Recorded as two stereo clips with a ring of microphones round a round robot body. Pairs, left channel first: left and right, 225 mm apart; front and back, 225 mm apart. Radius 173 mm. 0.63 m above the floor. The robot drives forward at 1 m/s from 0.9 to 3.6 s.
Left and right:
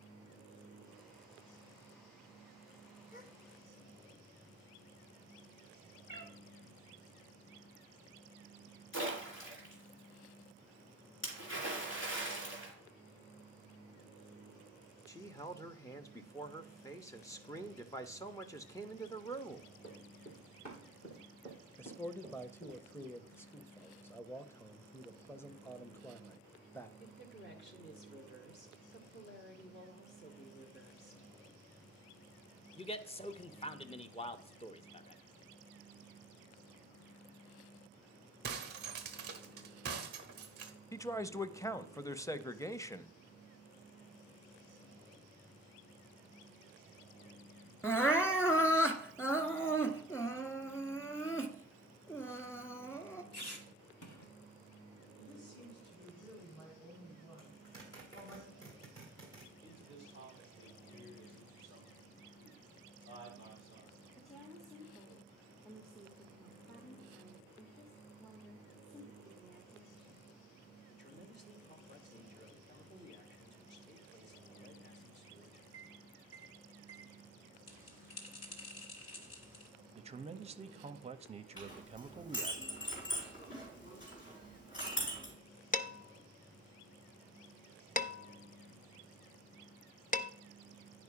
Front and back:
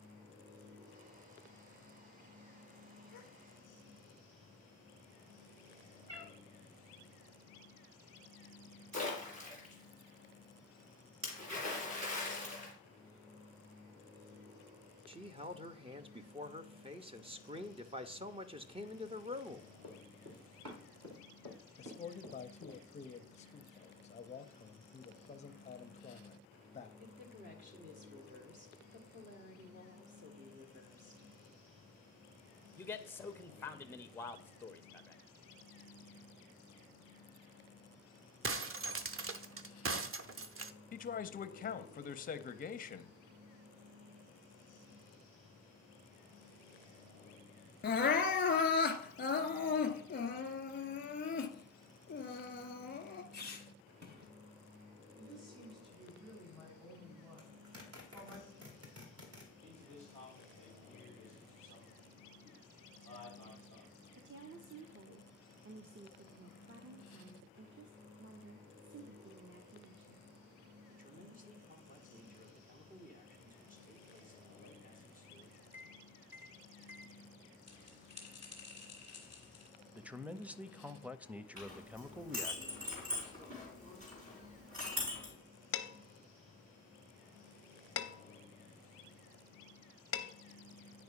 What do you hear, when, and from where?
3.1 s a gasp: 40° left, 1.5 m; by 3.3 s 50° left, 1.3 m
6.1 s a cat meowing: 160° left, 1.1 m
8.9 s a splash: 140° left, 3 m
15.1 s a man speaking: 150° left, 0.6 m
19.8 s running footsteps: 155° left, 3 m; by 22.8 s 170° left, 5 m
21.8 s a man speaking: 20° left, 0.7 m
27.0 s a woman speaking: 135° left, 1.5 m
32.8 s a man speaking: 70° left, 0.7 m
38.4 s breaking glass: 145° right, 0.7 m
40.9 s a man speaking: 20° left, 0.7 m
47.8 s crying: 15° left, 1.3 m
53.3 s a squeak: 120° left, 0.5 m
55.1 s a woman speaking: straight behind, 6 m
57.4 s a zipper: 165° left, 2.0 m
59.6 s a man speaking: 150° left, 3.5 m
64.2 s a woman speaking: 175° left, 0.8 m
70.9 s a man speaking: 140° left, 1.8 m
75.7 s a microwave: 175° right, 1.6 m
77.7 s a bell: 110° left, 1.5 m
80.0 s a man speaking: 100° right, 0.6 m
81.6 s a clink: 140° left, 4 m
85.7 s dishes clattering: 35° left, 0.7 m